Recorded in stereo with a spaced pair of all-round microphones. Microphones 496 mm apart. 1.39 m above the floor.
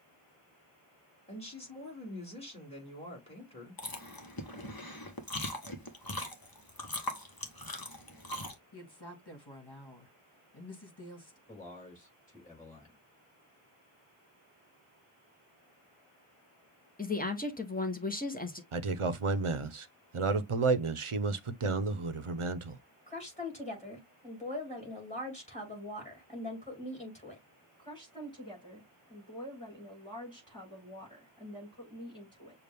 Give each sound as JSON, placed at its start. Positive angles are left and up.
{"t": 1.3, "sound": "a woman speaking", "side_deg": 10, "distance_m": 2.5}
{"t": 3.8, "sound": "chewing", "side_deg": 40, "distance_m": 1.0}
{"t": 8.7, "sound": "a woman speaking", "side_deg": 45, "distance_m": 1.8}
{"t": 11.5, "sound": "a man speaking", "side_deg": 15, "distance_m": 4.5}
{"t": 17.0, "sound": "a woman speaking", "side_deg": 15, "distance_m": 0.9}
{"t": 18.7, "sound": "a man speaking", "side_deg": -70, "distance_m": 0.7}
{"t": 23.1, "sound": "a woman speaking", "side_deg": 15, "distance_m": 4.5}
{"t": 27.8, "sound": "a woman speaking", "side_deg": 10, "distance_m": 4.5}